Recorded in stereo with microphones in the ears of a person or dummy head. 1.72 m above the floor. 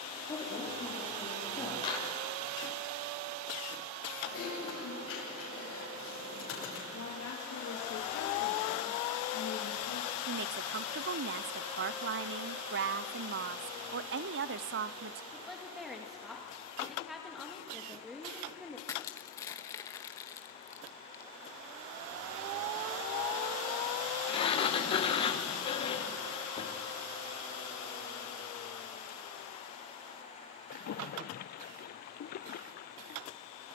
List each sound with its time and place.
0.3 s a woman speaking: 20° left (ahead or behind), 4 m
1.8 s a clap: 35° left (ahead or behind), 7.5 m
4.2 s typing on a keyboard: 85° left, 9.5 m
6.9 s a woman speaking: 70° left (ahead or behind), 3 m
10.3 s a woman speaking: 60° right (ahead or behind), 0.6 m
15.3 s a woman speaking: centre (ahead or behind), 2.5 m
18.9 s crushing: 20° left (ahead or behind), 1.9 m
24.3 s a sliding door: 35° left (ahead or behind), 1.5 m
30.7 s a splash: 50° left (ahead or behind), 0.6 m